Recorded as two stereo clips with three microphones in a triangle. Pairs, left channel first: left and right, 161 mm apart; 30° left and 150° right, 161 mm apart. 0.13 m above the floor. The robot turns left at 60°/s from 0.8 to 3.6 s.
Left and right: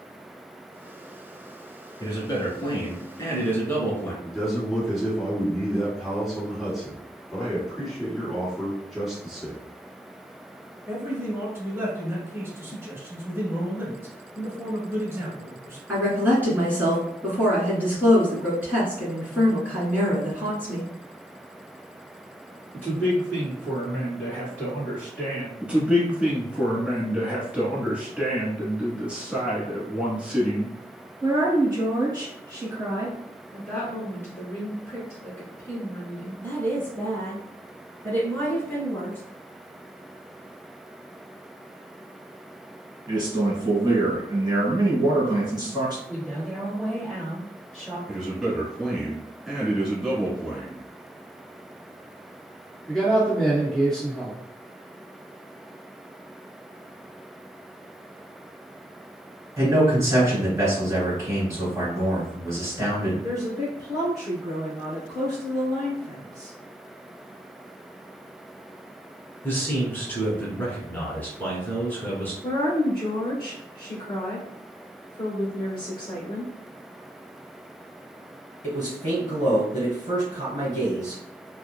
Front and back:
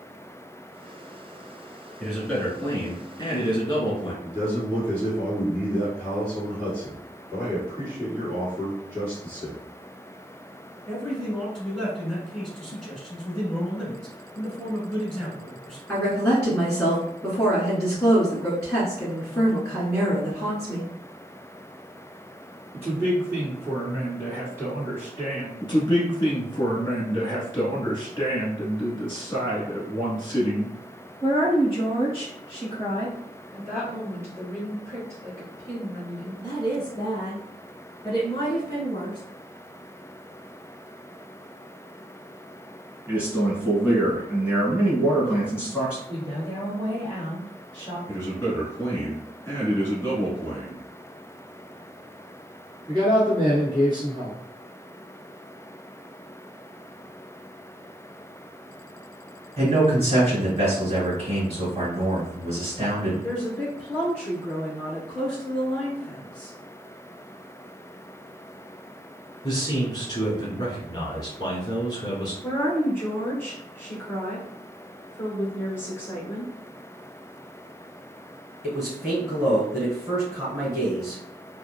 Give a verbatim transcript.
It is a better plane, and it is a double plane. It doesn't look as if I would need that palace on the Hudson, but I appreciate your offer just the same. Everything ought to be left in that case to suggestions within normal limits, in the form of good examples. I recollected myself before I had disclosed the grotesque and infernal chimera that haunts me. It's a big thing for a man to have to understand. It's a big thing for a man to have to understand and to decide at one sitting. Where are you, George? She cried. At that moment, the ring pricked like a pin on me. That is bad, but it might have been worse. It is still in full vigor, and there are many water planes and stars. We dug our way out, shot. It is a better plane, and it is a double plane. We got out the men and gave some help. I had no conception that vessels ever came so far north and was astounded. There's a big plum tree growing on it close to the line fence. This seems to have been recognized by those who have... Where are you, George? She cried, filled with nervous excitement. It was faint glow that had first caught my gaze.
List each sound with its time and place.
2.0 s a man speaking: 125° left, 1.1 m; by 4.1 s 30° left, 1.1 m
4.2 s a man speaking: straight behind, 2.0 m
10.9 s a man speaking: 50° right, 1.1 m
15.9 s a woman speaking: 35° right, 1.7 m
22.7 s a man speaking: 160° left, 1.7 m
25.6 s a man speaking: 20° right, 1.2 m
31.2 s a woman speaking: 140° right, 1.9 m
33.5 s a woman speaking: 155° left, 1.7 m
36.4 s a woman speaking: 30° left, 1.2 m
43.1 s a man speaking: 75° right, 1.9 m
46.1 s a woman speaking: 175° left, 2.0 m
48.1 s a man speaking: 5° right, 1.2 m
52.9 s a man speaking: 175° left, 1.7 m
59.6 s a man speaking: 150° right, 2.0 m
63.2 s a woman speaking: 55° right, 1.7 m
69.4 s a man speaking: 35° left, 1.5 m
72.4 s a woman speaking: 85° left, 1.1 m
78.6 s a man speaking: 75° right, 1.6 m